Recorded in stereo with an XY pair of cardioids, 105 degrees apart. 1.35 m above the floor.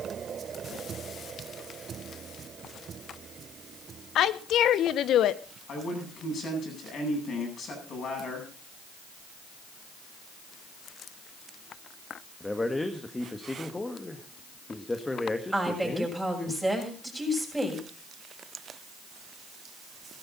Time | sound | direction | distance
4.2 | a woman speaking | 70° left | 1.1 m
5.7 | a man speaking | 50° left | 9 m
12.4 | a man speaking | 15° left | 1.6 m
15.5 | a woman speaking | 5° right | 7 m